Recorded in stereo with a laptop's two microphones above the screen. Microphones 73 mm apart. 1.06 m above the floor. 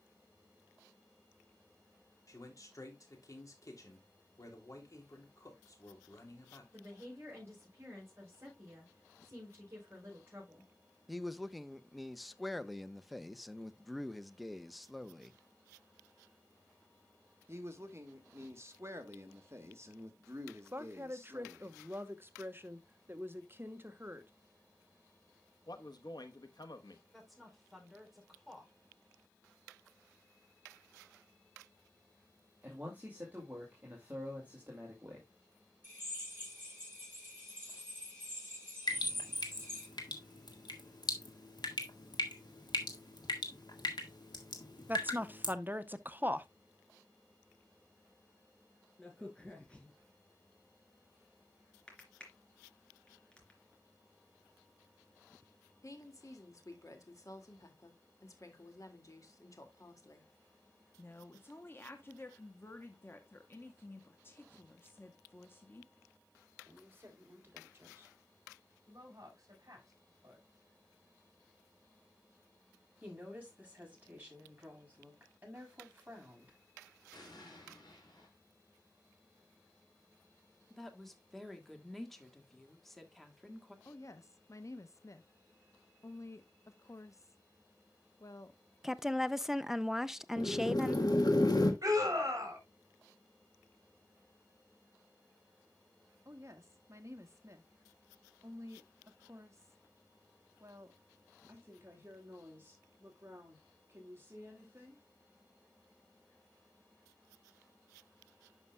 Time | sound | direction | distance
2.3 | a man speaking | 50° left (ahead or behind) | 3 m
6.7 | a woman speaking | 30° right (ahead or behind) | 5.5 m
11.1 | a man speaking | centre (ahead or behind) | 0.7 m
17.5 | a man speaking | 40° right (ahead or behind) | 1.4 m
20.7 | a woman speaking | 30° right (ahead or behind) | 1.0 m
25.7 | a man speaking | 70° left (ahead or behind) | 1.0 m
27.1 | a woman speaking | centre (ahead or behind) | 4 m
32.6 | a man speaking | 25° right (ahead or behind) | 2 m
35.8 | a drill | 30° right (ahead or behind) | 5.5 m
38.9 | dripping | 80° left | 1.7 m
44.9 | a woman speaking | 25° right (ahead or behind) | 0.5 m
49.0 | a crack | 15° left (ahead or behind) | 3.5 m
55.8 | a woman speaking | 50° left (ahead or behind) | 2 m
61.0 | a woman speaking | 30° left (ahead or behind) | 0.8 m
66.7 | a woman speaking | 30° right (ahead or behind) | 3.5 m
68.9 | a woman speaking | 50° right (ahead or behind) | 4.5 m
73.0 | a woman speaking | 25° right (ahead or behind) | 6 m
77.1 | an explosion | 75° left (ahead or behind) | 5.5 m
80.7 | a woman speaking | 5° left (ahead or behind) | 2 m
83.8 | a woman speaking | 45° left (ahead or behind) | 0.7 m
88.8 | a woman speaking | 5° right (ahead or behind) | 0.5 m
90.4 | boiling | 65° left (ahead or behind) | 1.4 m
91.8 | a scream | 50° right (ahead or behind) | 4 m
96.2 | a woman speaking | 40° right (ahead or behind) | 1.4 m
101.5 | a woman speaking | 35° right (ahead or behind) | 2.5 m